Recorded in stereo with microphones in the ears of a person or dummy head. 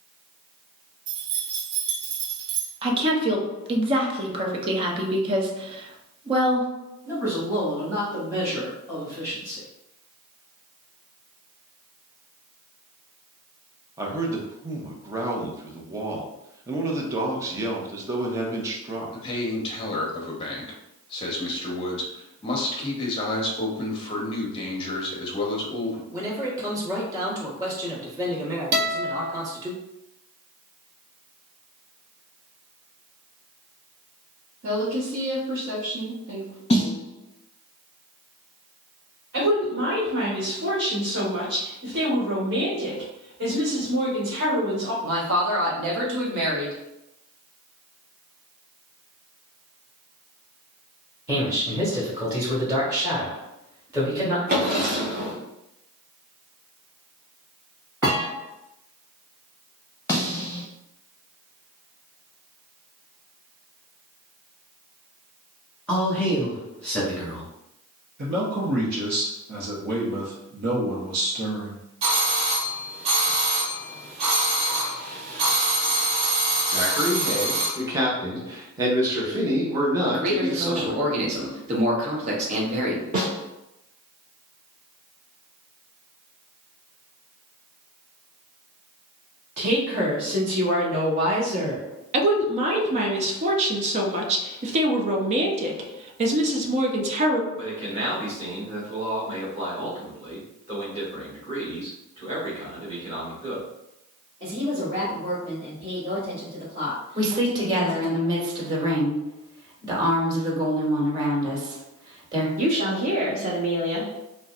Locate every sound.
1.1 s keys jangling: 25° right (ahead or behind), 0.7 m; by 2.7 s 75° right (ahead or behind), 1.2 m
2.8 s a woman speaking: 35° right (ahead or behind), 0.7 m
7.0 s a man speaking: 15° right (ahead or behind), 1.7 m
14.0 s a man speaking: 20° right (ahead or behind), 0.7 m
19.1 s a man speaking: 30° left (ahead or behind), 0.9 m
26.1 s a man speaking: 20° right (ahead or behind), 1.2 m
28.7 s a guitar: 45° right (ahead or behind), 0.9 m
34.6 s a woman speaking: 65° right (ahead or behind), 1.1 m
36.7 s a snare drum: 35° left (ahead or behind), 0.6 m
39.3 s a woman speaking: 55° right (ahead or behind), 1.6 m
45.0 s a woman speaking: 75° right (ahead or behind), 1.0 m
51.3 s a man speaking: 15° right (ahead or behind), 1.2 m
54.5 s a drawer: 40° right (ahead or behind), 0.7 m
58.0 s a thud: 15° right (ahead or behind), 2.0 m
60.1 s a snare drum: 20° left (ahead or behind), 0.7 m
65.9 s a man speaking: 10° left (ahead or behind), 1.2 m
68.2 s a man speaking: 55° right (ahead or behind), 0.8 m
72.0 s a doorbell: 35° right (ahead or behind), 1.1 m
76.7 s a man speaking: 15° right (ahead or behind), 0.7 m
80.1 s a man speaking: 45° right (ahead or behind), 1.1 m
83.1 s a snare drum: 40° right (ahead or behind), 1.1 m
89.6 s a woman speaking: 55° right (ahead or behind), 1.4 m
92.1 s a woman speaking: 45° right (ahead or behind), 0.5 m
97.5 s a man speaking: 35° right (ahead or behind), 1.8 m
104.4 s a woman speaking: 45° right (ahead or behind), 1.9 m
107.2 s a woman speaking: 30° right (ahead or behind), 1.4 m
112.6 s a woman speaking: 40° right (ahead or behind), 0.9 m